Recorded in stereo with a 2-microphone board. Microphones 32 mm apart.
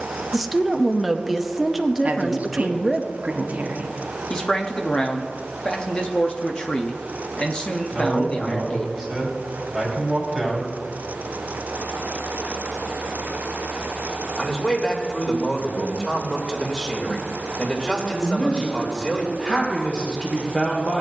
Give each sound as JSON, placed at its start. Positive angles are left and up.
{"t": 0.3, "sound": "a woman speaking", "side_deg": -5, "distance_m": 0.8}
{"t": 2.0, "sound": "a woman speaking", "side_deg": -60, "distance_m": 1.4}
{"t": 4.3, "sound": "a man speaking", "side_deg": 30, "distance_m": 0.9}
{"t": 7.9, "sound": "a man speaking", "side_deg": 10, "distance_m": 4.5}
{"t": 14.4, "sound": "a man speaking", "side_deg": 35, "distance_m": 3.0}
{"t": 18.2, "sound": "a man speaking", "side_deg": 50, "distance_m": 1.9}